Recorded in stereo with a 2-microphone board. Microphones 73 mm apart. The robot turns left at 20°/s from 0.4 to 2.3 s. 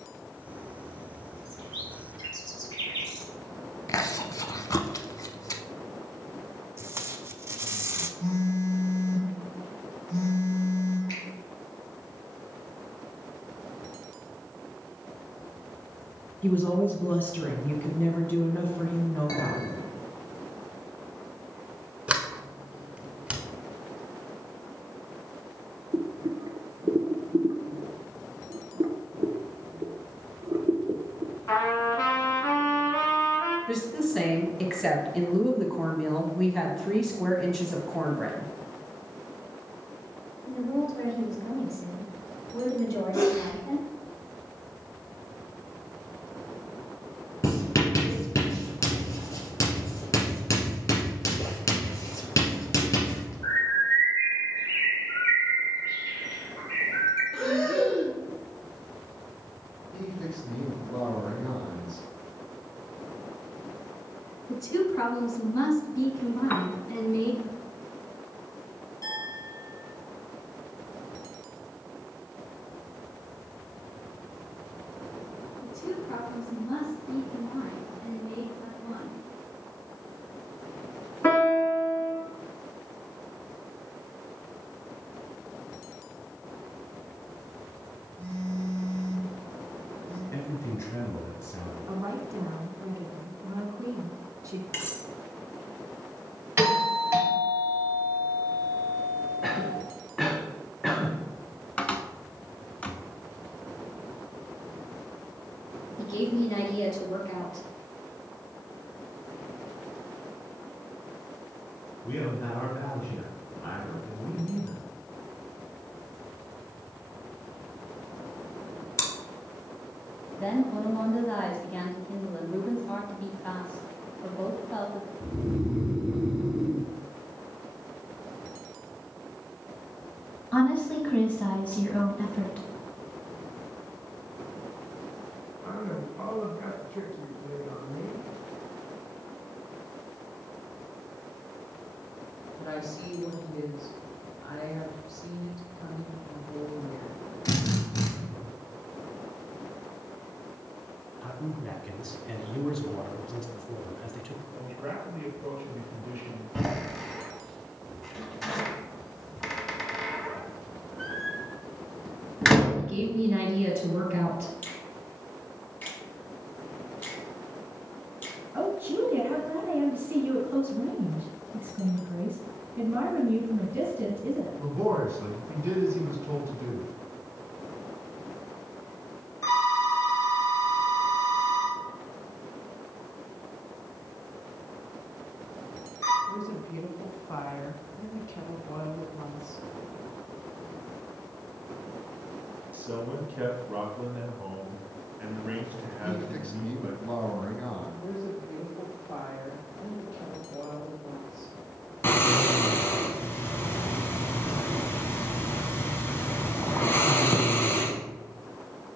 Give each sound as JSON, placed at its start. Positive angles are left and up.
{"t": 1.4, "sound": "a bird", "side_deg": 65, "distance_m": 3.5}
{"t": 3.9, "sound": "chewing", "side_deg": 50, "distance_m": 0.5}
{"t": 6.8, "sound": "tape being pulled", "side_deg": -35, "distance_m": 0.5}
{"t": 8.2, "sound": "a phone buzzing", "side_deg": 40, "distance_m": 2.0}
{"t": 11.1, "sound": "a finger snap", "side_deg": 65, "distance_m": 3.0}
{"t": 16.4, "sound": "a woman speaking", "side_deg": 25, "distance_m": 1.5}
{"t": 19.3, "sound": "a clink", "side_deg": 65, "distance_m": 2.5}
{"t": 22.1, "sound": "a sliding door", "side_deg": -15, "distance_m": 0.9}
{"t": 25.9, "sound": "boiling", "side_deg": -55, "distance_m": 0.7}
{"t": 31.5, "sound": "a trumpet", "side_deg": 50, "distance_m": 1.6}
{"t": 33.7, "sound": "a woman speaking", "side_deg": 0, "distance_m": 1.0}
{"t": 40.5, "sound": "a woman speaking", "side_deg": 50, "distance_m": 2.5}
{"t": 43.1, "sound": "a sneeze", "side_deg": 55, "distance_m": 3.0}
{"t": 47.4, "sound": "writing", "side_deg": 50, "distance_m": 3.0}
{"t": 53.4, "sound": "a bird", "side_deg": 50, "distance_m": 2.5}
{"t": 57.3, "sound": "breathing", "side_deg": 5, "distance_m": 1.7}
{"t": 59.9, "sound": "a man speaking", "side_deg": 15, "distance_m": 1.6}
{"t": 64.5, "sound": "a woman speaking", "side_deg": 55, "distance_m": 2.0}
{"t": 66.5, "sound": "a piano", "side_deg": 25, "distance_m": 0.8}
{"t": 69.0, "sound": "a clink", "side_deg": 55, "distance_m": 3.5}
{"t": 75.6, "sound": "a woman speaking", "side_deg": 50, "distance_m": 1.8}
{"t": 81.2, "sound": "a piano", "side_deg": 35, "distance_m": 1.8}
{"t": 88.2, "sound": "a phone buzzing", "side_deg": 20, "distance_m": 1.9}
{"t": 90.3, "sound": "a man speaking", "side_deg": 45, "distance_m": 2.5}
{"t": 91.9, "sound": "a woman speaking", "side_deg": -50, "distance_m": 1.6}
{"t": 94.7, "sound": "cutlery clinking", "side_deg": 30, "distance_m": 0.9}
{"t": 96.6, "sound": "a doorbell", "side_deg": -35, "distance_m": 2.5}
{"t": 99.4, "sound": "a cough", "side_deg": 0, "distance_m": 1.1}
{"t": 101.8, "sound": "a cupboard door", "side_deg": 20, "distance_m": 0.7}
{"t": 106.0, "sound": "a woman speaking", "side_deg": 65, "distance_m": 3.5}
{"t": 112.0, "sound": "a man speaking", "side_deg": 35, "distance_m": 2.0}
{"t": 119.0, "sound": "chewing", "side_deg": 45, "distance_m": 1.4}
{"t": 120.4, "sound": "a woman speaking", "side_deg": 20, "distance_m": 1.2}
{"t": 125.2, "sound": "snoring", "side_deg": -10, "distance_m": 0.9}
{"t": 130.5, "sound": "a woman speaking", "side_deg": 20, "distance_m": 1.1}
{"t": 135.6, "sound": "a man speaking", "side_deg": 20, "distance_m": 1.5}
{"t": 142.6, "sound": "a woman speaking", "side_deg": 55, "distance_m": 2.0}
{"t": 147.4, "sound": "a drill", "side_deg": 60, "distance_m": 1.1}
{"t": 151.2, "sound": "a man speaking", "side_deg": 10, "distance_m": 1.3}
{"t": 154.5, "sound": "a man speaking", "side_deg": -25, "distance_m": 2.0}
{"t": 156.6, "sound": "a door slam", "side_deg": 5, "distance_m": 1.1}
{"t": 162.8, "sound": "a woman speaking", "side_deg": -30, "distance_m": 1.9}
{"t": 164.6, "sound": "a finger snap", "side_deg": 25, "distance_m": 1.3}
{"t": 168.5, "sound": "a woman speaking", "side_deg": -25, "distance_m": 2.5}
{"t": 174.6, "sound": "a man speaking", "side_deg": -35, "distance_m": 2.0}
{"t": 179.4, "sound": "a phone ringing", "side_deg": 55, "distance_m": 2.5}
{"t": 186.3, "sound": "a woman speaking", "side_deg": 45, "distance_m": 1.4}
{"t": 192.7, "sound": "a man speaking", "side_deg": -25, "distance_m": 1.1}
{"t": 196.0, "sound": "a man speaking", "side_deg": 15, "distance_m": 1.0}
{"t": 198.0, "sound": "a woman speaking", "side_deg": 65, "distance_m": 3.0}
{"t": 202.0, "sound": "snoring", "side_deg": 30, "distance_m": 0.8}